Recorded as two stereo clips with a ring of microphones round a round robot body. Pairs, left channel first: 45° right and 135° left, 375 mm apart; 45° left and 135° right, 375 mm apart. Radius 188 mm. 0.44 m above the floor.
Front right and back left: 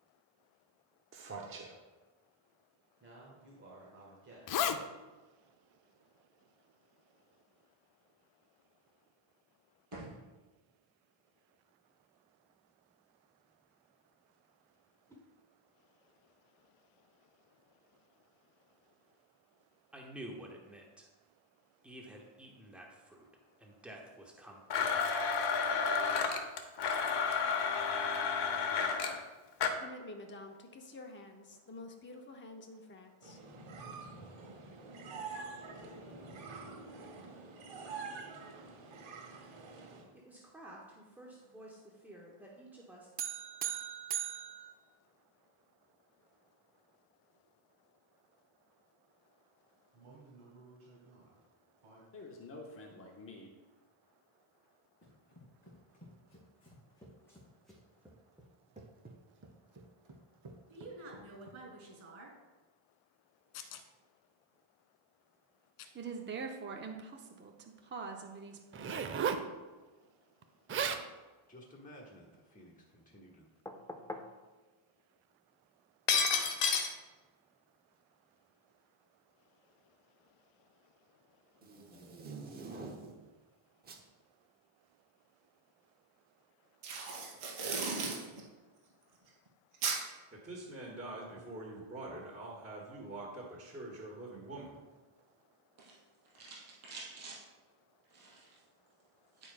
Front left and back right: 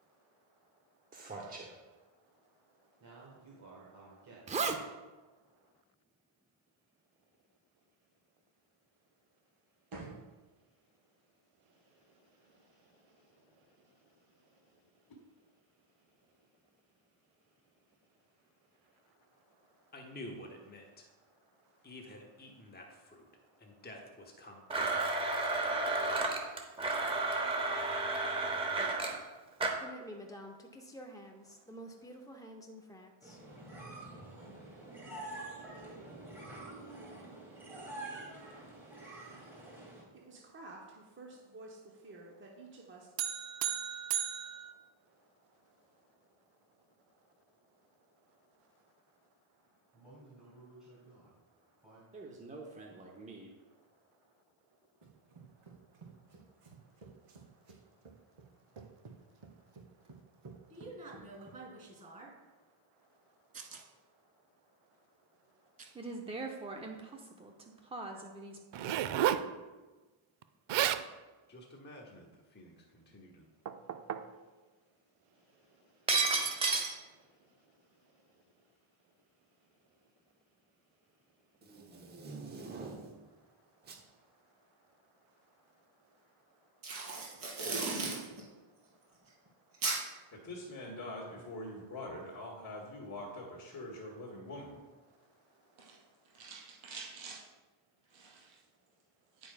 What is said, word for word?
Fracture. Now you are our guest. I knew what it meant. Eve had eaten that fruit, and death was coming. Permit me, madame, to kiss your hands, the most beautiful hands in France. It was Kraft who first voiced the fear that each of us There is no friend like me. Do you not know what my wishes are? It is therefore impossible to pause over these. Just imagine if the Phoenix continued to. If this man dies before you brought it, I'll have you locked up as sure as you're a living woman.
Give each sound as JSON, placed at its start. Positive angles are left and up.
{"t": 1.1, "sound": "a man speaking", "azimuth_deg": 170, "distance_m": 1.0}
{"t": 3.0, "sound": "a man speaking", "azimuth_deg": -170, "distance_m": 1.9}
{"t": 4.5, "sound": "a zipper", "azimuth_deg": -65, "distance_m": 0.6}
{"t": 9.9, "sound": "a thud", "azimuth_deg": -175, "distance_m": 4.0}
{"t": 15.1, "sound": "a whoosh", "azimuth_deg": 35, "distance_m": 1.4}
{"t": 19.9, "sound": "a man speaking", "azimuth_deg": 50, "distance_m": 1.1}
{"t": 24.7, "sound": "a blender", "azimuth_deg": -60, "distance_m": 1.0}
{"t": 29.8, "sound": "a woman speaking", "azimuth_deg": -25, "distance_m": 0.8}
{"t": 33.2, "sound": "a squeak", "azimuth_deg": 140, "distance_m": 2.0}
{"t": 40.1, "sound": "a woman speaking", "azimuth_deg": -145, "distance_m": 1.1}
{"t": 43.2, "sound": "a buzzer", "azimuth_deg": -165, "distance_m": 0.5}
{"t": 49.9, "sound": "a man speaking", "azimuth_deg": 150, "distance_m": 3.5}
{"t": 52.1, "sound": "a man speaking", "azimuth_deg": -75, "distance_m": 0.9}
{"t": 55.0, "sound": "running footsteps", "azimuth_deg": -110, "distance_m": 3.0}
{"t": 60.7, "sound": "a woman speaking", "azimuth_deg": 150, "distance_m": 4.0}
{"t": 63.5, "sound": "tearing paper", "azimuth_deg": -65, "distance_m": 1.0}
{"t": 66.0, "sound": "a woman speaking", "azimuth_deg": 165, "distance_m": 0.8}
{"t": 68.7, "sound": "a zipper", "azimuth_deg": -165, "distance_m": 0.5}
{"t": 71.5, "sound": "a man speaking", "azimuth_deg": 5, "distance_m": 1.2}
{"t": 73.7, "sound": "knocking", "azimuth_deg": -125, "distance_m": 0.5}
{"t": 76.1, "sound": "breaking glass", "azimuth_deg": -60, "distance_m": 1.2}
{"t": 81.6, "sound": "tape being pulled", "azimuth_deg": 180, "distance_m": 1.1}
{"t": 86.8, "sound": "tape being pulled", "azimuth_deg": 165, "distance_m": 2.5}
{"t": 90.3, "sound": "a man speaking", "azimuth_deg": 70, "distance_m": 1.7}
{"t": 95.8, "sound": "a rattle", "azimuth_deg": -170, "distance_m": 2.5}